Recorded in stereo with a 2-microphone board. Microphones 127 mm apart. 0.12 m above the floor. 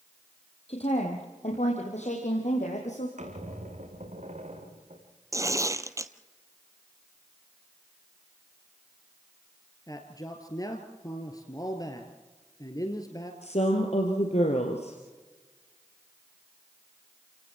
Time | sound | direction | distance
0.7 | a woman speaking | 55° left (ahead or behind) | 4 m
3.2 | a squeak | 70° right (ahead or behind) | 5 m
5.3 | tearing paper | 25° right (ahead or behind) | 1.0 m
9.9 | a man speaking | 30° left (ahead or behind) | 2 m
13.4 | a woman speaking | 60° left (ahead or behind) | 3 m